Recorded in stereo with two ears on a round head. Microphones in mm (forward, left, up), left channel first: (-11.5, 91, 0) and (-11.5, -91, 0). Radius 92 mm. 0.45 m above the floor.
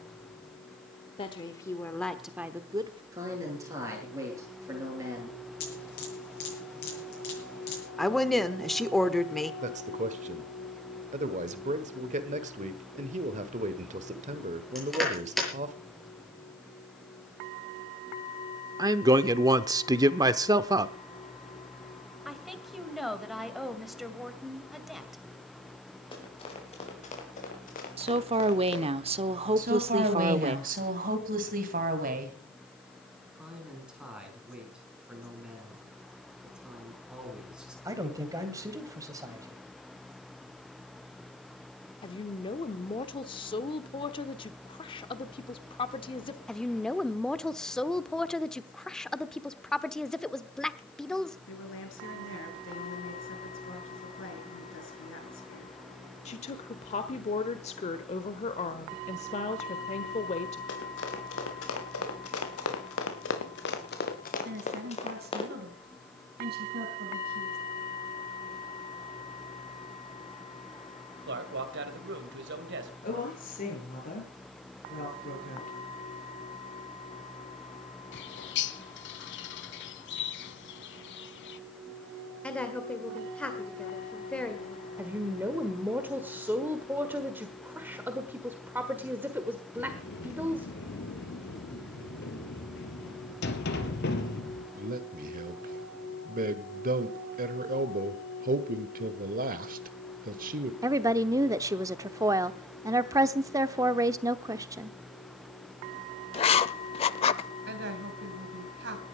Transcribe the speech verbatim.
Better if you were liked by the good. Kind and tied, wait for no man. I went in as she ordered me. That's the question. Otherwise, Briggs will get next week, and he will have to wait until September, when the weather is off. I'm going at once to give myself up. I think you know that I owe Mister Wharton a debt. So far away now, so hopelessly so far, far away. away. Now, so hopelessly far away. Time and tide wait for no man. Time always. I don't think I'm suited for society. Have you no immortal soul, Porter, that you crush other people's property as if... Have you no immortal soul, Porter, that you crush other people's property as if it was black beetles? There were lamps here and there, but they only made servants' quarters for play in the dusky atmosphere. She took her poppy-bordered skirt over her arm and smiled her thankful way to... And a seventh glass snuggled, and she felt for her keys. Clark walked out of the room to his own desk. Oh, I sing, Mother. Ralph broke out. And I hope they will be happy together for very long. Have you no immortal soul, Porter, that you crush other people's property as if it was black beetles? Let me help you. Begged Dunk at her elbow, hoping till the last that she would... Everybody knew that she was a Trefoil, and her presence therefore raised no question. And I hope it will be happy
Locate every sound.
1.2 s a woman speaking: 25° left (ahead or behind), 1.3 m; by 3.0 s 25° right (ahead or behind), 1.1 m
3.1 s a man speaking: 15° right (ahead or behind), 9.5 m
5.6 s dripping: 55° left (ahead or behind), 9.5 m
8.0 s a woman speaking: centre (ahead or behind), 1.1 m
9.6 s a man speaking: 35° right (ahead or behind), 1.5 m
14.8 s crushing: centre (ahead or behind), 7 m
18.8 s a man speaking: 20° right (ahead or behind), 0.8 m
22.2 s a woman speaking: centre (ahead or behind), 2 m
26.1 s running footsteps: 25° left (ahead or behind), 6.5 m; by 28.9 s 65° left (ahead or behind), 5 m
28.0 s a woman speaking: 30° right (ahead or behind), 0.8 m
29.6 s a woman speaking: 40° right (ahead or behind), 2.5 m
33.4 s a man speaking: 5° right (ahead or behind), 5 m
37.9 s a man speaking: 15° right (ahead or behind), 2.5 m
42.0 s a woman speaking: 25° left (ahead or behind), 1.0 m
46.5 s a woman speaking: 5° left (ahead or behind), 0.8 m
51.5 s a woman speaking: 70° left (ahead or behind), 6 m
56.2 s a woman speaking: 35° left (ahead or behind), 1.2 m
60.7 s running footsteps: 60° left (ahead or behind), 5 m; by 65.5 s 25° left (ahead or behind), 4.5 m
64.5 s a woman speaking: 50° right (ahead or behind), 4 m
71.3 s a man speaking: 60° right (ahead or behind), 2 m
73.0 s a woman speaking: 40° left (ahead or behind), 8 m
78.1 s a bird: 60° left (ahead or behind), 0.9 m
82.4 s a woman speaking: 5° left (ahead or behind), 1.9 m
85.0 s a woman speaking: 10° right (ahead or behind), 1.4 m
89.8 s a sliding door: 55° left (ahead or behind), 2.5 m
94.8 s a man speaking: 45° right (ahead or behind), 1.3 m
100.8 s a woman speaking: 15° right (ahead or behind), 0.7 m
106.3 s writing: 30° left (ahead or behind), 0.6 m
107.7 s a woman speaking: 60° right (ahead or behind), 3.5 m